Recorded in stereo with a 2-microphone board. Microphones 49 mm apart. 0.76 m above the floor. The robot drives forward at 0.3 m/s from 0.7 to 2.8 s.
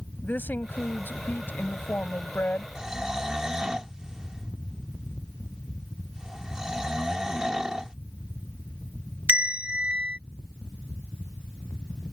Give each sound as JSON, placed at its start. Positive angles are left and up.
{"t": 0.2, "sound": "a woman speaking", "side_deg": 45}
{"t": 2.8, "sound": "snoring", "side_deg": -10}
{"t": 9.3, "sound": "a bell", "side_deg": -35}